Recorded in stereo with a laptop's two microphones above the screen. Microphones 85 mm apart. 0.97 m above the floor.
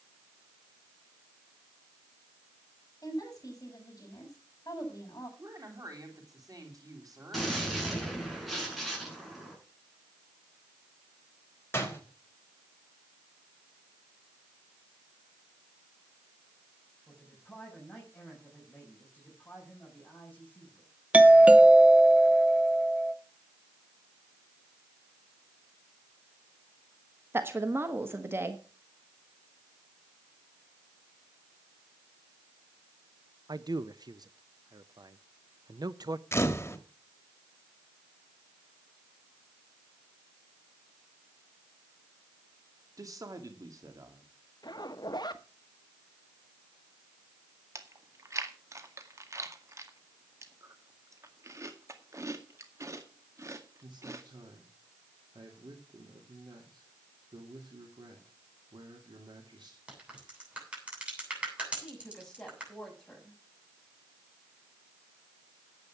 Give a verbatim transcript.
We're in a hurry if it's the same to you, sir. For to deprive a knight-errant of his lady is to deprive him of the eyes he sees with. Such were the models of the day. I do refuse it, I replied. And no tort. Decidedly, said I. Since that time, I have lived in every night, filled with regret, whereof your majesty. He took a step towards her.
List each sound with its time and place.
3.0 s a woman speaking: 40° left (ahead or behind), 6.5 m
5.4 s a woman speaking: 45° right (ahead or behind), 3.5 m
7.3 s a gunshot: centre (ahead or behind), 7 m
11.7 s a door slam: 30° left (ahead or behind), 4.5 m
17.1 s a man speaking: 15° left (ahead or behind), 6.5 m
21.1 s a doorbell: 15° right (ahead or behind), 0.9 m
27.3 s a woman speaking: 30° right (ahead or behind), 1.2 m
33.5 s a man speaking: 55° right (ahead or behind), 0.7 m
36.3 s a camera shutter: 30° left (ahead or behind), 1.0 m
43.0 s a man speaking: 45° right (ahead or behind), 2.0 m
44.6 s a zipper: 55° left (ahead or behind), 1.1 m
47.8 s chewing: 40° right (ahead or behind), 1.9 m
53.8 s a man speaking: 70° right (ahead or behind), 2.5 m
59.9 s a crack: 15° right (ahead or behind), 8 m
61.8 s a woman speaking: 5° left (ahead or behind), 7.5 m